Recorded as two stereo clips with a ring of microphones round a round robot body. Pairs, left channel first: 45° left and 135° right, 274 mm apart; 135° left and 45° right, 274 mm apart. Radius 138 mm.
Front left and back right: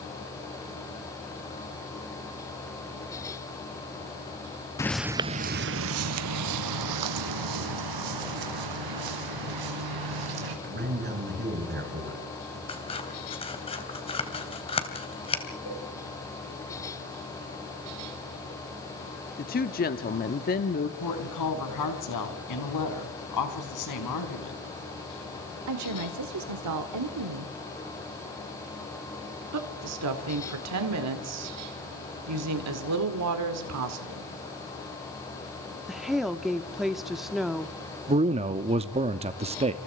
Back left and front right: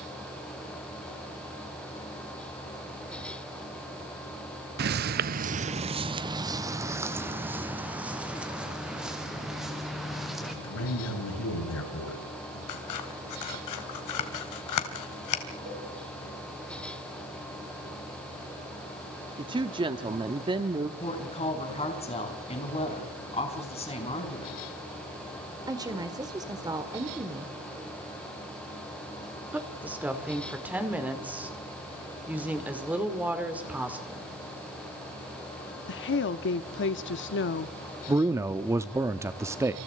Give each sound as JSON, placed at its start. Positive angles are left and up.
{"t": 4.8, "sound": "footsteps", "azimuth_deg": -25, "distance_m": 0.6}
{"t": 10.6, "sound": "a man speaking", "azimuth_deg": 170, "distance_m": 9.0}
{"t": 12.7, "sound": "scissors", "azimuth_deg": 115, "distance_m": 3.0}
{"t": 15.7, "sound": "a cowbell", "azimuth_deg": 20, "distance_m": 2.0}
{"t": 19.4, "sound": "a woman speaking", "azimuth_deg": 15, "distance_m": 1.1}
{"t": 21.0, "sound": "a woman speaking", "azimuth_deg": 65, "distance_m": 5.0}
{"t": 25.7, "sound": "a woman speaking", "azimuth_deg": -120, "distance_m": 1.6}
{"t": 29.5, "sound": "a woman speaking", "azimuth_deg": -130, "distance_m": 2.0}
{"t": 35.9, "sound": "a woman speaking", "azimuth_deg": 135, "distance_m": 0.9}
{"t": 38.1, "sound": "a man speaking", "azimuth_deg": -110, "distance_m": 0.7}